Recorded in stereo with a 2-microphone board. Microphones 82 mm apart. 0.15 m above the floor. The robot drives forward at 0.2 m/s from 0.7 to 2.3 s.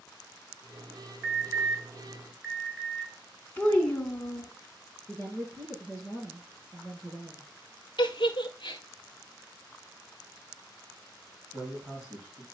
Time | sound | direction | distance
1.2 | an alarm | 20° right (ahead or behind) | 3 m
3.6 | a child speaking | 20° left (ahead or behind) | 0.9 m
5.1 | a woman speaking | 45° right (ahead or behind) | 5 m
8.0 | a giggle | 70° left (ahead or behind) | 0.7 m
11.5 | a man speaking | 30° right (ahead or behind) | 4 m